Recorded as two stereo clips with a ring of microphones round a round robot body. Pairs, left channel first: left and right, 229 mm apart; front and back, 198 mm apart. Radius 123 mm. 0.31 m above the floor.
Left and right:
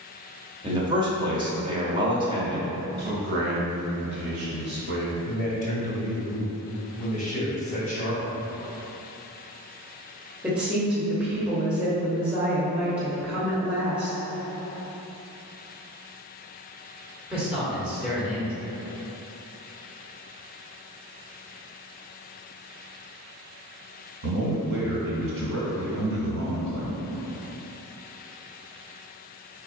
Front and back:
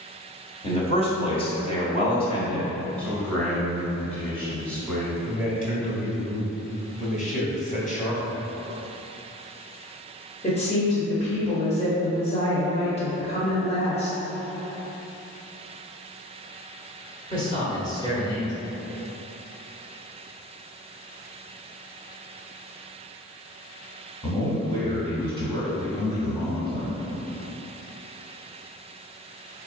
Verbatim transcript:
In the first place, they are well attended. Also grant you patience when men turn from you blue, when the ship sets sharp. It seems to the people as if the Messiah might have come at last. Chris stopped and stared at him. A moment later, he was directly under the monoplane.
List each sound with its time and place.
0.6 s a man speaking: 40° right, 1.0 m
3.0 s a man speaking: 80° right, 1.5 m
5.2 s a man speaking: 40° left, 1.4 m
10.4 s a woman speaking: 10° right, 1.0 m
17.3 s a man speaking: 15° right, 1.4 m
24.2 s a man speaking: 65° right, 1.8 m